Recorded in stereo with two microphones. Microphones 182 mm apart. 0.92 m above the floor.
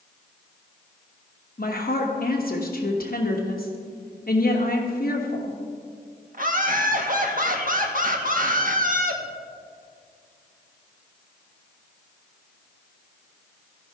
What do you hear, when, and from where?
1.6 s a woman speaking: 60° left (ahead or behind), 1.1 m
6.3 s laughter: 55° right (ahead or behind), 1.2 m